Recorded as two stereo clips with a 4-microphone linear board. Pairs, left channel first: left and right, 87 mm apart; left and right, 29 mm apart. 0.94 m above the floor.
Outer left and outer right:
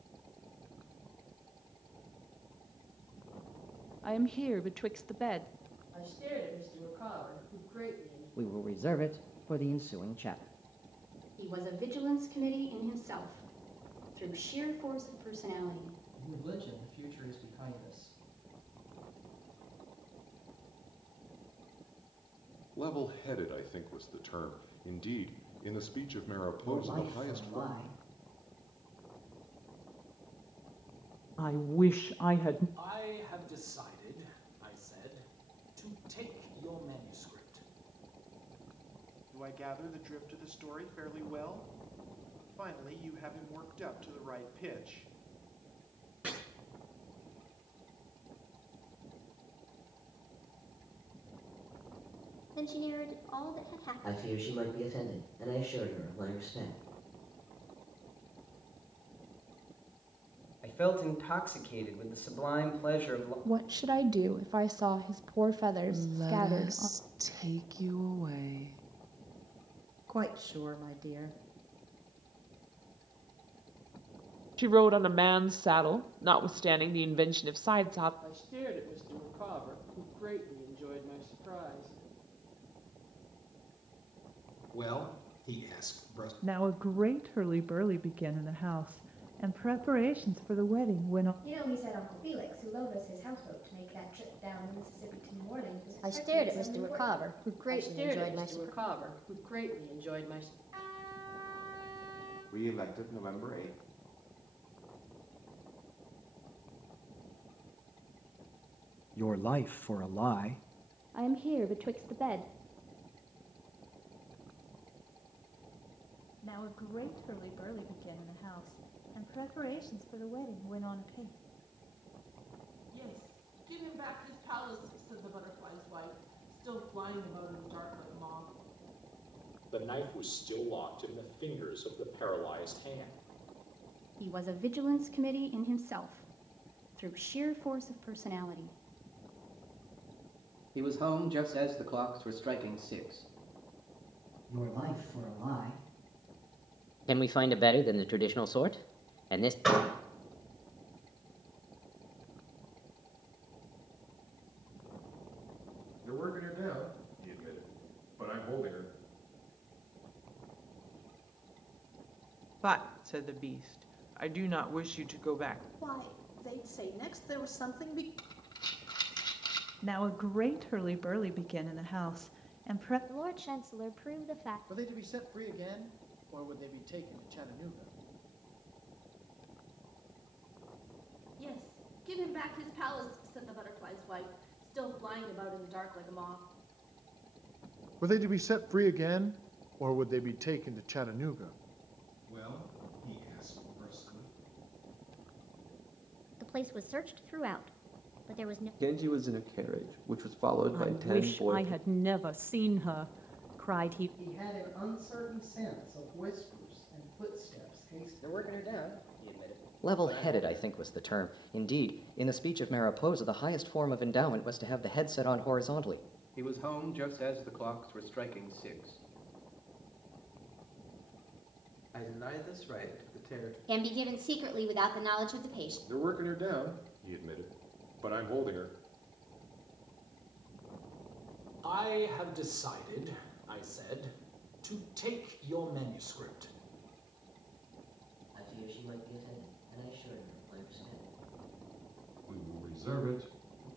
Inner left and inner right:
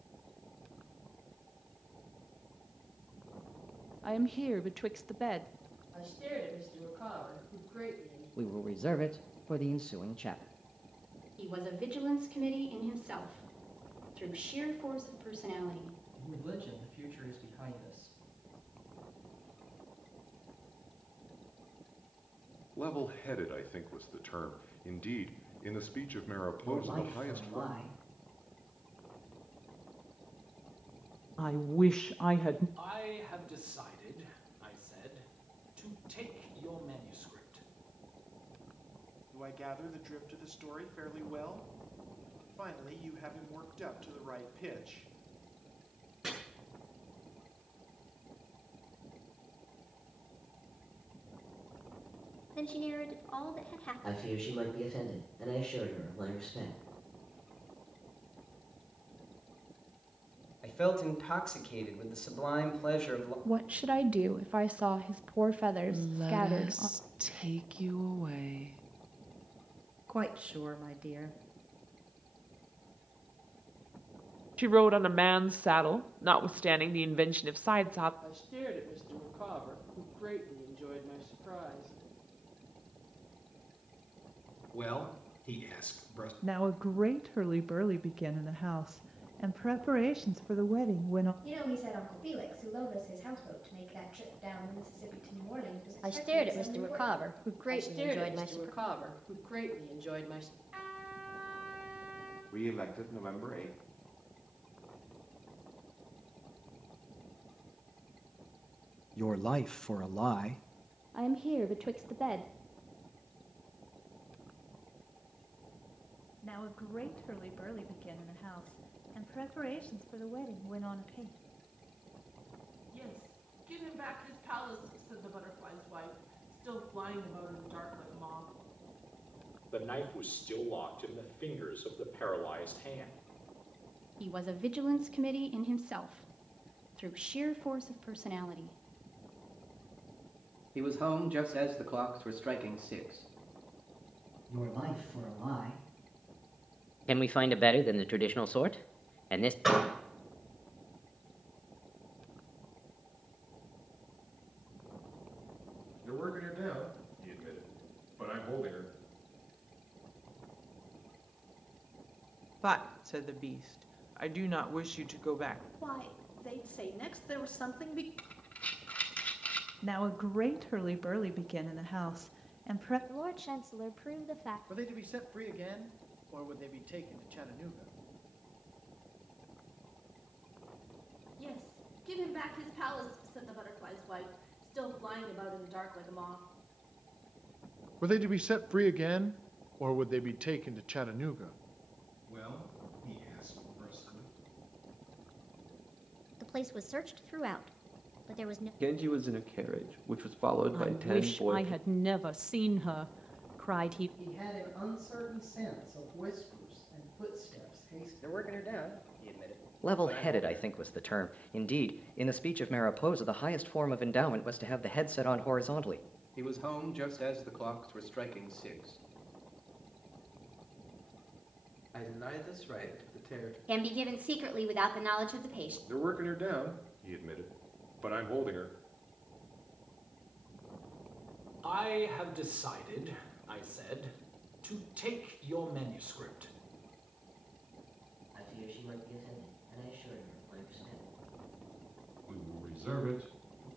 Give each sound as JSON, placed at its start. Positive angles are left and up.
{"t": 4.0, "sound": "a woman speaking", "side_deg": 5, "distance_m": 0.6}
{"t": 5.9, "sound": "a woman speaking", "side_deg": -25, "distance_m": 5.0}
{"t": 8.4, "sound": "a man speaking", "side_deg": 25, "distance_m": 0.6}
{"t": 11.4, "sound": "a woman speaking", "side_deg": -35, "distance_m": 3.5}
{"t": 16.2, "sound": "a man speaking", "side_deg": -70, "distance_m": 6.0}
{"t": 22.8, "sound": "a man speaking", "side_deg": 80, "distance_m": 1.5}
{"t": 26.6, "sound": "a man speaking", "side_deg": -50, "distance_m": 4.0}
{"t": 31.4, "sound": "a woman speaking", "side_deg": 25, "distance_m": 0.6}
{"t": 32.8, "sound": "a man speaking", "side_deg": -40, "distance_m": 3.0}
{"t": 39.3, "sound": "a man speaking", "side_deg": -10, "distance_m": 2.0}
{"t": 46.2, "sound": "chopping", "side_deg": -15, "distance_m": 7.0}
{"t": 52.5, "sound": "a woman speaking", "side_deg": 50, "distance_m": 2.5}
{"t": 54.0, "sound": "a man speaking", "side_deg": 5, "distance_m": 3.5}
{"t": 60.6, "sound": "a man speaking", "side_deg": 20, "distance_m": 2.5}
{"t": 63.5, "sound": "a woman speaking", "side_deg": -50, "distance_m": 0.9}
{"t": 65.9, "sound": "a woman speaking", "side_deg": -45, "distance_m": 0.6}
{"t": 70.1, "sound": "a woman speaking", "side_deg": -50, "distance_m": 1.2}
{"t": 74.6, "sound": "a woman speaking", "side_deg": -60, "distance_m": 0.6}
{"t": 78.2, "sound": "a woman speaking", "side_deg": -35, "distance_m": 1.6}
{"t": 84.7, "sound": "a man speaking", "side_deg": 55, "distance_m": 2.5}
{"t": 86.4, "sound": "a woman speaking", "side_deg": -20, "distance_m": 0.5}
{"t": 91.4, "sound": "a woman speaking", "side_deg": -25, "distance_m": 5.0}
{"t": 96.0, "sound": "a woman speaking", "side_deg": -40, "distance_m": 1.1}
{"t": 97.7, "sound": "a woman speaking", "side_deg": -20, "distance_m": 2.5}
{"t": 100.7, "sound": "a trumpet", "side_deg": -45, "distance_m": 5.5}
{"t": 102.5, "sound": "a man speaking", "side_deg": 40, "distance_m": 2.0}
{"t": 109.2, "sound": "a man speaking", "side_deg": 20, "distance_m": 0.7}
{"t": 111.1, "sound": "a woman speaking", "side_deg": -15, "distance_m": 0.6}
{"t": 116.4, "sound": "a woman speaking", "side_deg": 50, "distance_m": 1.5}
{"t": 122.9, "sound": "a woman speaking", "side_deg": -60, "distance_m": 5.5}
{"t": 129.7, "sound": "a man speaking", "side_deg": 75, "distance_m": 3.0}
{"t": 134.2, "sound": "a woman speaking", "side_deg": -30, "distance_m": 1.1}
{"t": 140.8, "sound": "a man speaking", "side_deg": -65, "distance_m": 1.6}
{"t": 144.5, "sound": "a man speaking", "side_deg": -40, "distance_m": 6.0}
{"t": 147.1, "sound": "a man speaking", "side_deg": 55, "distance_m": 0.7}
{"t": 149.6, "sound": "a door slam", "side_deg": -5, "distance_m": 8.5}
{"t": 156.0, "sound": "a man speaking", "side_deg": -35, "distance_m": 7.5}
{"t": 162.6, "sound": "a woman speaking", "side_deg": -10, "distance_m": 0.9}
{"t": 165.8, "sound": "a woman speaking", "side_deg": 40, "distance_m": 2.0}
{"t": 168.2, "sound": "breathing", "side_deg": 55, "distance_m": 1.5}
{"t": 169.8, "sound": "a woman speaking", "side_deg": 5, "distance_m": 0.9}
{"t": 173.1, "sound": "a woman speaking", "side_deg": -5, "distance_m": 0.6}
{"t": 174.7, "sound": "a man speaking", "side_deg": -55, "distance_m": 1.5}
{"t": 181.4, "sound": "a woman speaking", "side_deg": -5, "distance_m": 2.5}
{"t": 188.0, "sound": "a man speaking", "side_deg": -40, "distance_m": 0.6}
{"t": 192.3, "sound": "a man speaking", "side_deg": -60, "distance_m": 7.0}
{"t": 196.4, "sound": "a woman speaking", "side_deg": -15, "distance_m": 0.7}
{"t": 198.8, "sound": "a man speaking", "side_deg": -50, "distance_m": 1.3}
{"t": 200.7, "sound": "a woman speaking", "side_deg": -25, "distance_m": 0.6}
{"t": 204.2, "sound": "a woman speaking", "side_deg": -15, "distance_m": 6.0}
{"t": 208.2, "sound": "a man speaking", "side_deg": 70, "distance_m": 2.5}
{"t": 209.8, "sound": "a man speaking", "side_deg": 60, "distance_m": 0.8}
{"t": 216.4, "sound": "a man speaking", "side_deg": 20, "distance_m": 1.9}
{"t": 221.9, "sound": "a man speaking", "side_deg": 15, "distance_m": 2.5}
{"t": 223.7, "sound": "a woman speaking", "side_deg": -65, "distance_m": 1.7}
{"t": 225.9, "sound": "a man speaking", "side_deg": -60, "distance_m": 2.0}
{"t": 231.6, "sound": "a man speaking", "side_deg": -50, "distance_m": 3.0}
{"t": 238.3, "sound": "a man speaking", "side_deg": -70, "distance_m": 7.5}
{"t": 242.3, "sound": "a man speaking", "side_deg": -45, "distance_m": 6.5}